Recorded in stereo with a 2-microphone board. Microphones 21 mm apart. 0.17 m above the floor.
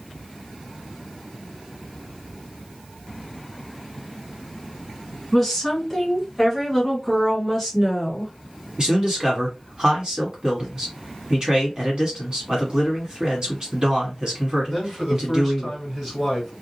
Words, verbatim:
Was something every little girl must know. We soon discover high silk buildings, betrayed at a distance by the glittering threads which the dawn has converted into dewy. Then for the first time in his life,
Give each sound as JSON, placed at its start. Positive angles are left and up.
{"t": 5.3, "sound": "a woman speaking", "side_deg": 10, "distance_m": 1.7}
{"t": 8.8, "sound": "a man speaking", "side_deg": -30, "distance_m": 1.3}
{"t": 14.7, "sound": "a man speaking", "side_deg": 0, "distance_m": 1.7}